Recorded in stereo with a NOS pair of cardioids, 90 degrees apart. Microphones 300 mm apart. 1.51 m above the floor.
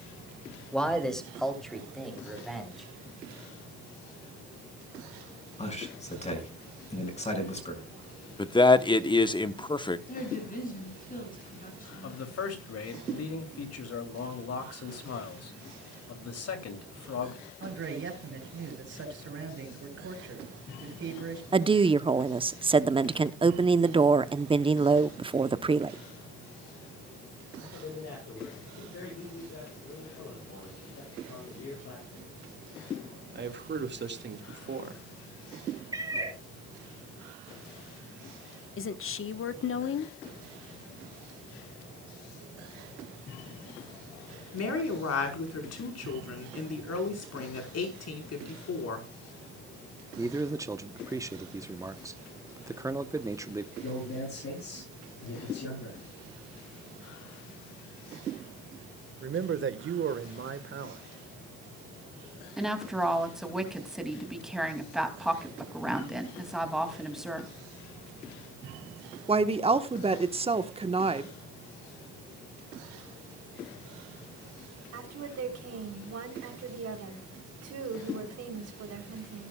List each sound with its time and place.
0.7 s a man speaking: 5° left, 2.5 m; by 2.9 s straight ahead, 5 m
5.6 s a man speaking: 20° left, 6 m
8.4 s a man speaking: 15° left, 1.1 m
10.1 s a woman speaking: 30° left, 7.5 m
12.0 s a man speaking: 55° left, 3 m
17.6 s a man speaking: 50° right, 6.5 m
21.5 s a woman speaking: 20° right, 0.9 m
27.6 s a man speaking: 55° left, 9 m
33.3 s a man speaking: 40° right, 2 m
35.9 s a cat meowing: 15° right, 4.5 m
38.8 s a woman speaking: 45° left, 1.2 m
44.5 s a woman speaking: 55° left, 5 m
50.2 s a man speaking: 10° right, 1.0 m
53.8 s a man speaking: 45° left, 9 m
59.2 s a man speaking: 45° right, 1.6 m
62.6 s a woman speaking: straight ahead, 2.5 m
69.3 s a woman speaking: 20° right, 1.3 m
74.9 s a woman speaking: 55° right, 3.5 m